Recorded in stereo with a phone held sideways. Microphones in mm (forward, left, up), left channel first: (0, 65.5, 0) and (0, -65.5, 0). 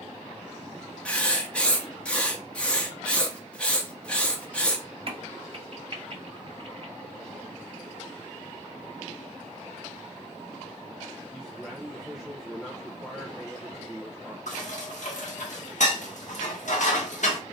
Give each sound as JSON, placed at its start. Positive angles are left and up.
{"t": 1.1, "sound": "writing", "side_deg": 10, "distance_m": 0.9}
{"t": 5.1, "sound": "a crack", "side_deg": -45, "distance_m": 0.9}
{"t": 11.3, "sound": "a man speaking", "side_deg": -5, "distance_m": 0.7}
{"t": 14.5, "sound": "dishes clattering", "side_deg": 65, "distance_m": 1.2}